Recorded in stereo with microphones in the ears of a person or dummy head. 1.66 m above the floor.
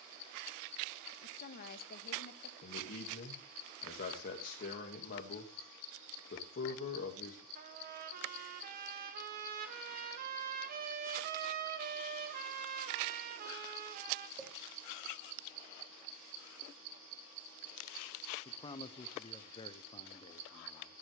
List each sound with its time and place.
1.2 s a woman speaking: 50° left (ahead or behind), 1.7 m
2.6 s a man speaking: 45° left (ahead or behind), 2 m
7.5 s a trumpet: 45° right (ahead or behind), 2 m
14.4 s a clink: 10° right (ahead or behind), 5 m
18.4 s a man speaking: 25° left (ahead or behind), 0.7 m